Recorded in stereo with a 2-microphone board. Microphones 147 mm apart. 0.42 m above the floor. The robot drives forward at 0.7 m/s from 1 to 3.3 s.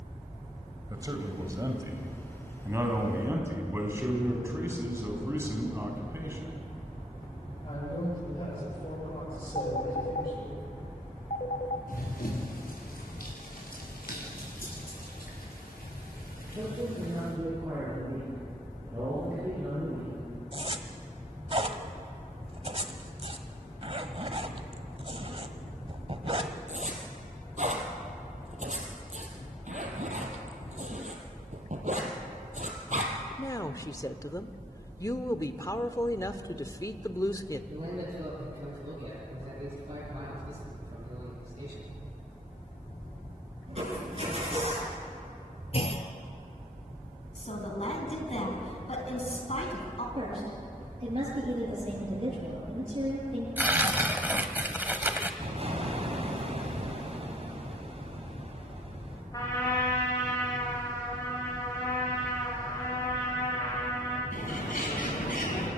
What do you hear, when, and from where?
0.9 s a man speaking: 25° right (ahead or behind), 3 m; by 6.5 s 15° right (ahead or behind), 4 m
7.6 s a man speaking: 35° left (ahead or behind), 9.5 m
9.6 s a phone ringing: 65° left (ahead or behind), 1.5 m
11.9 s running footsteps: 75° left (ahead or behind), 6 m; by 17.4 s 85° left, 10 m
16.5 s a man speaking: 15° right (ahead or behind), 8 m
20.5 s a zipper: 40° right (ahead or behind), 1.3 m
26.7 s a zipper: 55° right (ahead or behind), 3 m
33.4 s a woman speaking: 25° left (ahead or behind), 0.9 m
37.7 s a man speaking: 45° right (ahead or behind), 6.5 m
43.7 s crushing: 45° right (ahead or behind), 7 m
45.7 s a clunk: 45° left (ahead or behind), 1.7 m
47.4 s a woman speaking: 50° left (ahead or behind), 4 m
50.1 s a woman speaking: 40° right (ahead or behind), 9 m
53.6 s tearing paper: 15° right (ahead or behind), 1.3 m
55.4 s an explosion: 45° right (ahead or behind), 3.5 m
59.3 s a trumpet: 25° left (ahead or behind), 9.5 m
64.3 s a bird: 70° left (ahead or behind), 4.5 m